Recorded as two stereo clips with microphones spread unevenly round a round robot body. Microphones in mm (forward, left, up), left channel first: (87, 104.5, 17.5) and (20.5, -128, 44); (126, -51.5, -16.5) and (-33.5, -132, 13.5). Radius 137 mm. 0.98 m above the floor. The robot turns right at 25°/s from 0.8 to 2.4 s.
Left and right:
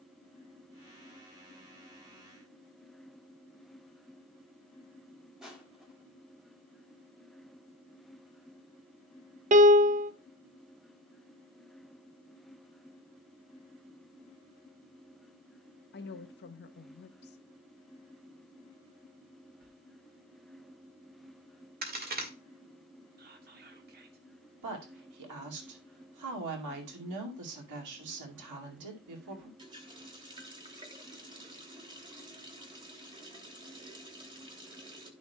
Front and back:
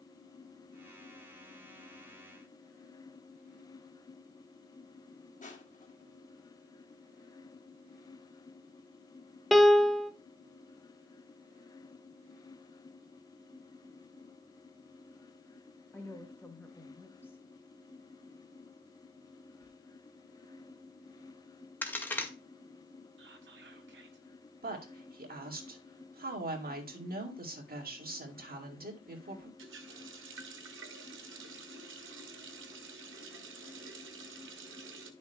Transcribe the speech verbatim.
I know it from her own lips. But, he asked, how am I to know the sagacious and talented before...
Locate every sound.
5.4 s crushing: 15° right, 2 m
9.5 s a piano: 50° right, 0.5 m
15.9 s a woman speaking: 100° left, 0.8 m
19.6 s a sliding door: 95° right, 1.1 m
21.8 s a crack: 55° right, 2.0 m
23.2 s whispering: 160° right, 1.3 m
24.6 s a woman speaking: 115° right, 2.5 m
29.6 s a running tap: straight behind, 1.0 m